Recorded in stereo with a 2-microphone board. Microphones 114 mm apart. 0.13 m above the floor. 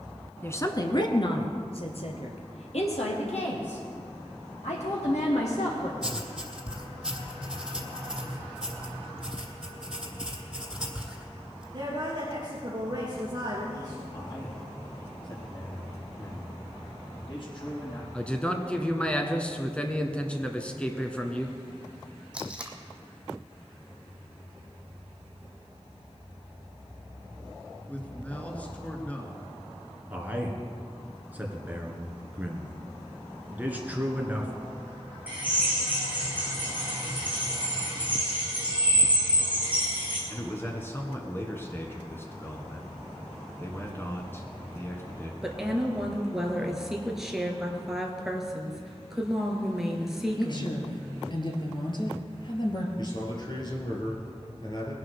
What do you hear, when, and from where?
0.4 s a woman speaking: 20° left (ahead or behind), 1.1 m; by 5.9 s 80° left, 6 m
6.0 s writing: 5° right (ahead or behind), 1.6 m
11.7 s a woman speaking: 40° right (ahead or behind), 3.5 m
14.1 s a man speaking: 45° left (ahead or behind), 4.5 m
18.1 s a man speaking: 10° left (ahead or behind), 1.2 m
22.3 s tape being pulled: 10° right (ahead or behind), 1.6 m
27.9 s a man speaking: 15° left (ahead or behind), 2.0 m
30.1 s a man speaking: 15° right (ahead or behind), 2 m
35.3 s a drill: 15° right (ahead or behind), 3.5 m
40.3 s a man speaking: 20° left (ahead or behind), 1.6 m
45.4 s a woman speaking: 5° right (ahead or behind), 2 m
50.4 s a woman speaking: 40° left (ahead or behind), 2 m
53.0 s a man speaking: 40° left (ahead or behind), 3.5 m